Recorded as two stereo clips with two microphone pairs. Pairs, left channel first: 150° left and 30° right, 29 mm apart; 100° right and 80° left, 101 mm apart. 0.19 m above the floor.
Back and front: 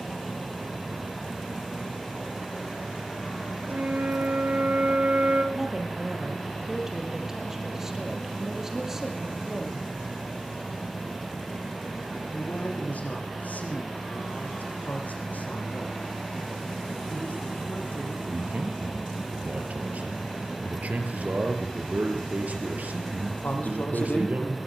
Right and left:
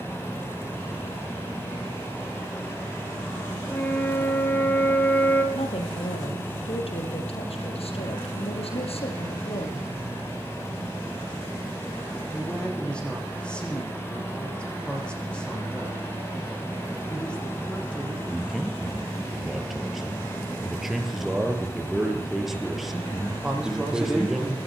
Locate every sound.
3.7 s a flute: 30° right, 3.5 m
5.5 s a woman speaking: 100° right, 5 m
12.3 s a man speaking: straight behind, 8.5 m
18.2 s a man speaking: 5° right, 5 m
23.4 s a man speaking: 160° left, 7 m